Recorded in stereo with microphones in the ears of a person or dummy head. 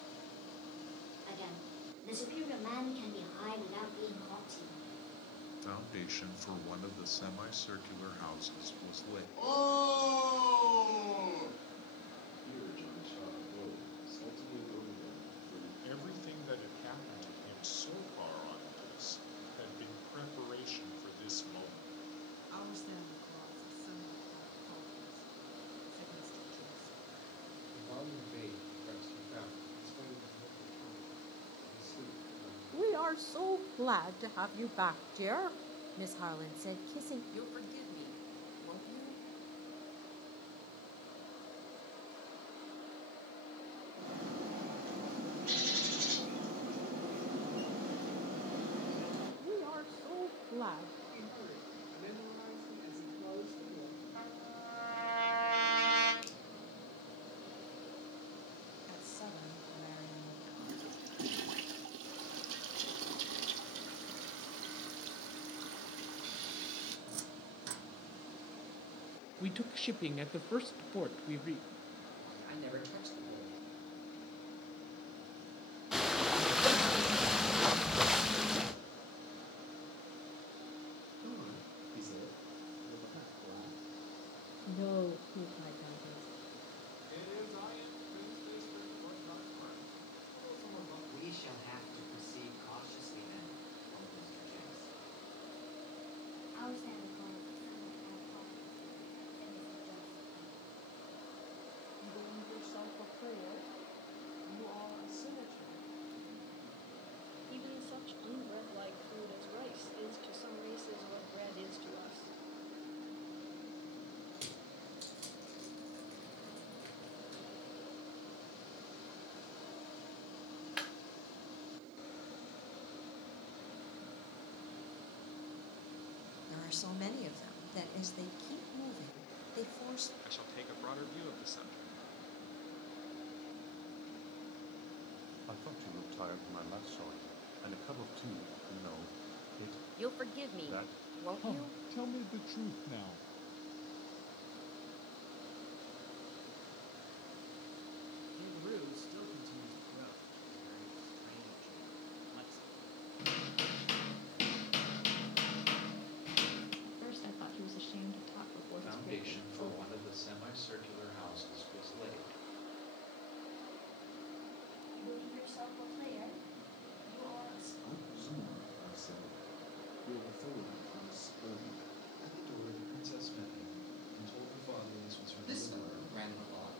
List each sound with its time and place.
1.2 s a woman speaking: 20° right (ahead or behind), 4.5 m; by 4.7 s 30° left (ahead or behind), 5 m
5.6 s a man speaking: 60° left (ahead or behind), 1.0 m
9.4 s a shout: 40° left (ahead or behind), 4 m
12.4 s a man speaking: 30° left (ahead or behind), 3.5 m
15.8 s a man speaking: 80° left, 1.7 m
22.5 s a woman speaking: 65° right (ahead or behind), 1.8 m
27.7 s a man speaking: 5° right (ahead or behind), 4 m
32.7 s a woman speaking: 25° right (ahead or behind), 0.5 m
37.3 s a woman speaking: 50° left (ahead or behind), 1.5 m
44.0 s a bird: 50° right (ahead or behind), 3.5 m
49.4 s a woman speaking: 30° right (ahead or behind), 0.6 m
51.1 s a woman speaking: 25° right (ahead or behind), 5.5 m
54.1 s a trumpet: 55° right (ahead or behind), 4 m
56.2 s dripping: 40° left (ahead or behind), 1.4 m
58.9 s a woman speaking: 35° left (ahead or behind), 1.6 m
60.6 s a toilet flushing: 60° right (ahead or behind), 0.9 m
67.1 s a cupboard door: 65° right (ahead or behind), 0.8 m
69.4 s a woman speaking: 5° left (ahead or behind), 0.6 m
72.2 s a man speaking: 50° right (ahead or behind), 3 m
75.9 s breathing: 5° right (ahead or behind), 0.8 m
81.2 s a man speaking: 45° right (ahead or behind), 1.5 m
84.7 s a woman speaking: 45° left (ahead or behind), 0.6 m
87.1 s a man speaking: 60° left (ahead or behind), 3 m
91.1 s a man speaking: 20° left (ahead or behind), 5.5 m
96.5 s a woman speaking: 15° left (ahead or behind), 3 m
102.0 s a woman speaking: 20° left (ahead or behind), 1.2 m
107.5 s a woman speaking: 25° right (ahead or behind), 1.1 m
114.3 s crushing: 40° right (ahead or behind), 3.5 m
120.8 s a clap: centre (ahead or behind), 1.9 m
126.5 s a woman speaking: 55° left (ahead or behind), 1.2 m
130.2 s a man speaking: 55° left (ahead or behind), 0.8 m
135.5 s a man speaking: 35° right (ahead or behind), 0.9 m
140.0 s a woman speaking: 10° right (ahead or behind), 0.5 m
141.4 s a man speaking: 25° left (ahead or behind), 0.5 m
148.4 s a man speaking: 80° right, 0.7 m
153.2 s hammering: 40° left (ahead or behind), 1.1 m
156.8 s a woman speaking: 40° left (ahead or behind), 1.7 m
158.8 s a man speaking: 10° left (ahead or behind), 5 m
164.9 s a woman speaking: 5° right (ahead or behind), 4.5 m
167.8 s a man speaking: 20° left (ahead or behind), 2.5 m
172.2 s a man speaking: 55° left (ahead or behind), 3 m
175.4 s a man speaking: 20° right (ahead or behind), 3.5 m